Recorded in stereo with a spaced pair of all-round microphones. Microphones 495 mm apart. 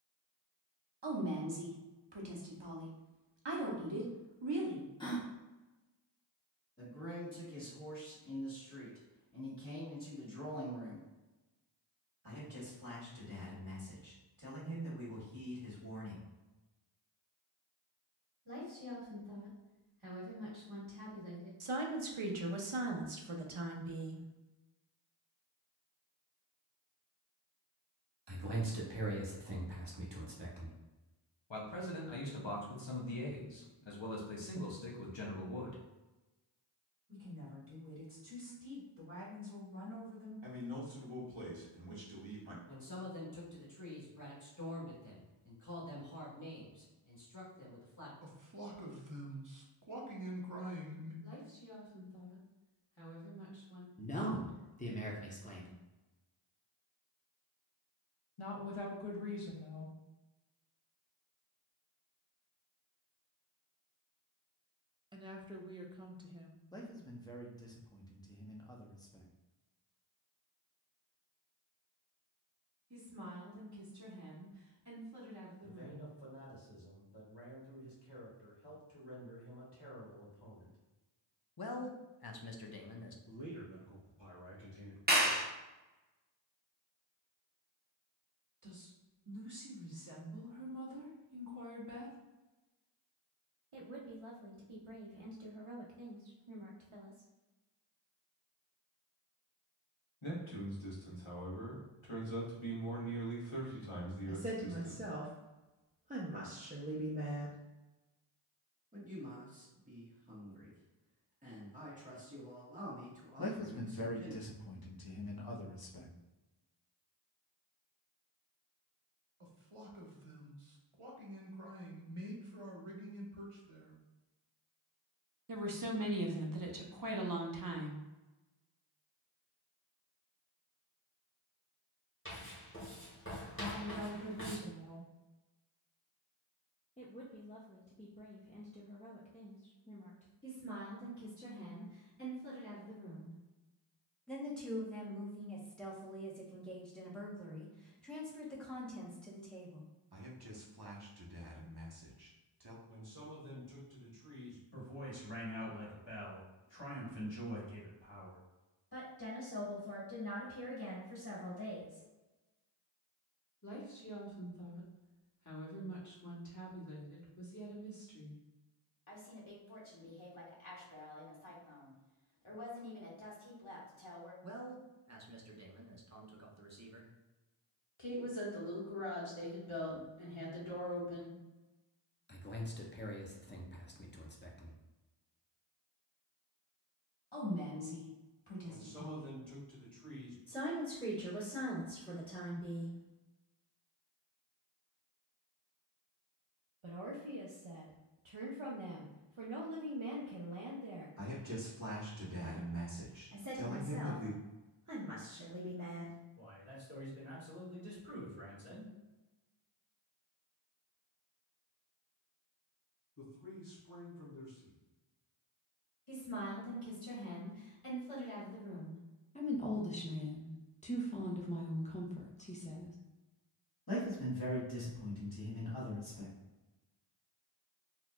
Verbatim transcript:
Oh, Mamsie, protested Polly. I don't need it, really. The groom took his horse in the street, and he came into the drawing room. I have just flashed to Dad a message, telling him that we will heed his warning. Life, she often thought, however much one tabulated. Simon Screecher was silenced for the time being. I glanced at Perry as the thing passed me to inspect him. While president, I used to box with some of the aides, as well as play single stick with General Wood. We can never do it. It's too steep. The wagons will run over them. Having no suitable place in which to leave my... When some of them took to the trees, Braddock stormed at them and called them hard names and struck them with a flat... A flock of them, squawking and crying. Life, she often thought, however much one... No, the American exclaimed. Not without good reason, though. And after we are come to him... Life has been very disappointing to him in other respects. He smiled and kissed her hand and fluttered out of the room. The vein of fanaticism that ran through his character helped to render him a terrible opponent. Well, asked Mister Damon as... Later medical papyri contained... Does Lucy resemble her mother? Inquired Beth. It would be lovely to be brave and do heroic things, remarked Phyllis. Neptune's distance, however, turns out to be more nearly thirty times the Earth's distance. I said to myself, I must surely be mad. But you must be hungry, and I trust you will allow me to offer... Life has been very disappointing to him in other respects. A flock of them, squawking and crying, made for our rigging and perched there. There were so many of them that it took quite a long time. It would be lovely to be brave and do heroic things, remarked. He smiled and kissed her hand and fluttered out of the room. Then the two of them, moving as stealthily as if engaged in a burglary, transferred the contents to the table. I have just flashed to Dad a message. Tell when some of them took to the trees... Her voice rang out like a bell. Triumph and joy gave it power. But Dennis Oglethorpe did not appear again for several days. Life, she often thought, however much one tabulated, was yet a mystery. I've seen a big fortune behave like an ash barrel in a cyclone. There wasn't even a dust heap left to tell where... Well, asked Mister Damon as Tom took off the receiver. Kate was at the little garage they had built and had the door open. I glanced at Perry as the thing passed me to inspect him. Oh, Mamsie, protested Some Paul. of them took to the trees. Simon Screecher was silenced for the time being. But Orpheus said, turn from them, for no living man can land there. I have just flashed to Dad a message. I said to myself, we... I must surely be mad. Why, that story's been absolutely disproved, Ranson. The three sprang from their seat. He smiled and kissed her hand and fluttered out of the room. I'm an oldish man, too fond of my own comforts, he says. Life has been very disappointing to him in other respects.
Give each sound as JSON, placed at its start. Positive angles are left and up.
{"t": 1.0, "sound": "a woman speaking", "side_deg": -55, "distance_m": 0.9}
{"t": 5.0, "sound": "a gasp", "side_deg": 10, "distance_m": 0.9}
{"t": 6.8, "sound": "a man speaking", "side_deg": 15, "distance_m": 1.9}
{"t": 12.2, "sound": "a man speaking", "side_deg": -55, "distance_m": 1.4}
{"t": 18.4, "sound": "a woman speaking", "side_deg": -55, "distance_m": 1.8}
{"t": 21.6, "sound": "a woman speaking", "side_deg": -75, "distance_m": 0.7}
{"t": 28.3, "sound": "a man speaking", "side_deg": -55, "distance_m": 0.9}
{"t": 31.5, "sound": "a man speaking", "side_deg": 60, "distance_m": 0.7}
{"t": 37.1, "sound": "a woman speaking", "side_deg": -25, "distance_m": 1.8}
{"t": 40.4, "sound": "a man speaking", "side_deg": -60, "distance_m": 1.1}
{"t": 42.6, "sound": "a man speaking", "side_deg": 35, "distance_m": 1.3}
{"t": 48.2, "sound": "a man speaking", "side_deg": -40, "distance_m": 0.8}
{"t": 51.2, "sound": "a woman speaking", "side_deg": 60, "distance_m": 1.5}
{"t": 54.0, "sound": "a man speaking", "side_deg": 15, "distance_m": 0.7}
{"t": 58.4, "sound": "a woman speaking", "side_deg": 75, "distance_m": 0.7}
{"t": 65.1, "sound": "a woman speaking", "side_deg": -10, "distance_m": 0.6}
{"t": 66.7, "sound": "a man speaking", "side_deg": 10, "distance_m": 0.6}
{"t": 72.9, "sound": "a woman speaking", "side_deg": -35, "distance_m": 0.9}
{"t": 75.6, "sound": "a man speaking", "side_deg": 55, "distance_m": 1.3}
{"t": 81.6, "sound": "a man speaking", "side_deg": 50, "distance_m": 0.5}
{"t": 83.3, "sound": "a man speaking", "side_deg": 60, "distance_m": 1.2}
{"t": 85.1, "sound": "a clap", "side_deg": -20, "distance_m": 0.7}
{"t": 88.6, "sound": "a woman speaking", "side_deg": -35, "distance_m": 1.4}
{"t": 93.7, "sound": "a woman speaking", "side_deg": -80, "distance_m": 0.7}
{"t": 100.2, "sound": "a man speaking", "side_deg": 65, "distance_m": 1.3}
{"t": 104.3, "sound": "a woman speaking", "side_deg": -15, "distance_m": 0.6}
{"t": 108.9, "sound": "a man speaking", "side_deg": -15, "distance_m": 1.5}
{"t": 113.4, "sound": "a man speaking", "side_deg": 45, "distance_m": 0.8}
{"t": 119.4, "sound": "a man speaking", "side_deg": -85, "distance_m": 1.0}
{"t": 125.5, "sound": "a woman speaking", "side_deg": -40, "distance_m": 0.6}
{"t": 132.2, "sound": "writing", "side_deg": 25, "distance_m": 1.6}
{"t": 133.6, "sound": "a woman speaking", "side_deg": 30, "distance_m": 0.9}
{"t": 137.0, "sound": "a woman speaking", "side_deg": 15, "distance_m": 0.6}
{"t": 140.4, "sound": "a woman speaking", "side_deg": 20, "distance_m": 1.4}
{"t": 144.3, "sound": "a woman speaking", "side_deg": 0, "distance_m": 1.0}
{"t": 150.1, "sound": "a man speaking", "side_deg": -50, "distance_m": 0.8}
{"t": 152.9, "sound": "a man speaking", "side_deg": -40, "distance_m": 1.7}
{"t": 154.7, "sound": "a man speaking", "side_deg": 60, "distance_m": 1.4}
{"t": 158.9, "sound": "a woman speaking", "side_deg": 40, "distance_m": 1.4}
{"t": 163.6, "sound": "a woman speaking", "side_deg": 35, "distance_m": 1.2}
{"t": 169.1, "sound": "a woman speaking", "side_deg": 70, "distance_m": 1.5}
{"t": 174.4, "sound": "a man speaking", "side_deg": -35, "distance_m": 0.6}
{"t": 178.0, "sound": "a woman speaking", "side_deg": 70, "distance_m": 1.4}
{"t": 182.3, "sound": "a man speaking", "side_deg": 20, "distance_m": 0.5}
{"t": 187.3, "sound": "a woman speaking", "side_deg": 70, "distance_m": 1.5}
{"t": 188.7, "sound": "a man speaking", "side_deg": 0, "distance_m": 1.7}
{"t": 190.5, "sound": "a woman speaking", "side_deg": 5, "distance_m": 1.9}
{"t": 196.8, "sound": "a woman speaking", "side_deg": -70, "distance_m": 0.6}
{"t": 201.2, "sound": "a man speaking", "side_deg": -40, "distance_m": 1.4}
{"t": 203.3, "sound": "a woman speaking", "side_deg": -35, "distance_m": 0.7}
{"t": 206.4, "sound": "a man speaking", "side_deg": -30, "distance_m": 1.7}
{"t": 213.2, "sound": "a man speaking", "side_deg": 40, "distance_m": 0.9}
{"t": 216.1, "sound": "a woman speaking", "side_deg": 85, "distance_m": 1.5}
{"t": 219.3, "sound": "a woman speaking", "side_deg": 15, "distance_m": 0.7}
{"t": 223.9, "sound": "a man speaking", "side_deg": 50, "distance_m": 1.5}